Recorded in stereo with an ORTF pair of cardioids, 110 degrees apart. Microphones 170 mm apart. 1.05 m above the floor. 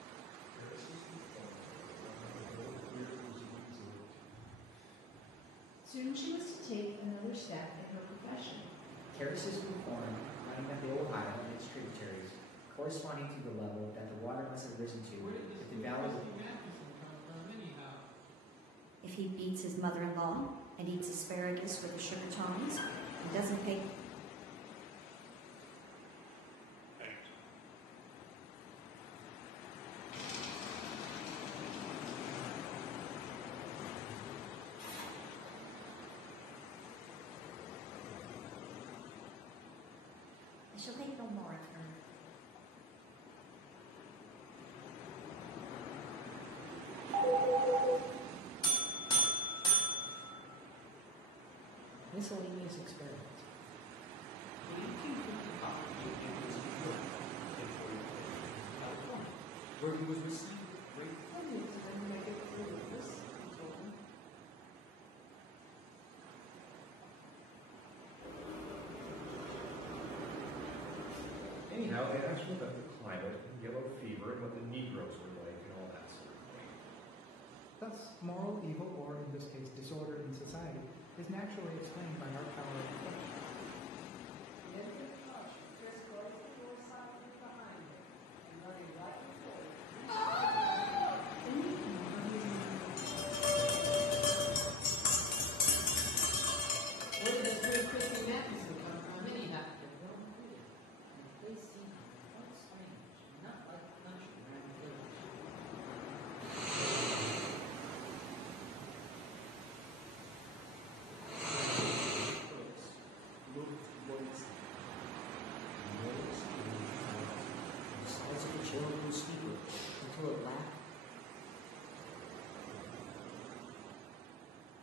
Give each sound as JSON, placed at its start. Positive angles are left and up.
{"t": 0.5, "sound": "a man speaking", "azimuth_deg": -65, "distance_m": 1.8}
{"t": 2.9, "sound": "a man speaking", "azimuth_deg": -35, "distance_m": 0.7}
{"t": 4.3, "sound": "breathing", "azimuth_deg": 5, "distance_m": 0.9}
{"t": 5.8, "sound": "a woman speaking", "azimuth_deg": 35, "distance_m": 0.9}
{"t": 9.1, "sound": "a man speaking", "azimuth_deg": 10, "distance_m": 1.2}
{"t": 15.2, "sound": "a man speaking", "azimuth_deg": -10, "distance_m": 2.0}
{"t": 19.0, "sound": "a woman speaking", "azimuth_deg": -55, "distance_m": 0.7}
{"t": 22.8, "sound": "a piano", "azimuth_deg": 25, "distance_m": 0.9}
{"t": 27.0, "sound": "a man speaking", "azimuth_deg": -40, "distance_m": 0.7}
{"t": 30.1, "sound": "frying", "azimuth_deg": 45, "distance_m": 1.0}
{"t": 34.8, "sound": "tearing paper", "azimuth_deg": 60, "distance_m": 1.1}
{"t": 40.7, "sound": "a woman speaking", "azimuth_deg": -10, "distance_m": 0.8}
{"t": 47.1, "sound": "a phone ringing", "azimuth_deg": -65, "distance_m": 0.7}
{"t": 48.6, "sound": "a buzzer", "azimuth_deg": 30, "distance_m": 1.1}
{"t": 52.1, "sound": "a man speaking", "azimuth_deg": -5, "distance_m": 0.6}
{"t": 54.7, "sound": "a man speaking", "azimuth_deg": 40, "distance_m": 0.9}
{"t": 61.3, "sound": "a woman speaking", "azimuth_deg": 25, "distance_m": 0.9}
{"t": 68.2, "sound": "writing", "azimuth_deg": 40, "distance_m": 1.4}
{"t": 71.7, "sound": "a man speaking", "azimuth_deg": -10, "distance_m": 1.1}
{"t": 77.8, "sound": "a man speaking", "azimuth_deg": 10, "distance_m": 0.7}
{"t": 84.6, "sound": "a woman speaking", "azimuth_deg": 25, "distance_m": 1.8}
{"t": 90.1, "sound": "a scream", "azimuth_deg": 40, "distance_m": 0.9}
{"t": 91.5, "sound": "a woman speaking", "azimuth_deg": 45, "distance_m": 1.1}
{"t": 93.0, "sound": "tapping", "azimuth_deg": 60, "distance_m": 0.9}
{"t": 97.2, "sound": "a man speaking", "azimuth_deg": 45, "distance_m": 1.0}
{"t": 99.7, "sound": "a man speaking", "azimuth_deg": -60, "distance_m": 1.3}
{"t": 106.4, "sound": "snoring", "azimuth_deg": -5, "distance_m": 0.8}
{"t": 112.5, "sound": "a man speaking", "azimuth_deg": -25, "distance_m": 0.8}
{"t": 118.0, "sound": "a man speaking", "azimuth_deg": 30, "distance_m": 0.7}
{"t": 119.7, "sound": "breathing", "azimuth_deg": 30, "distance_m": 1.1}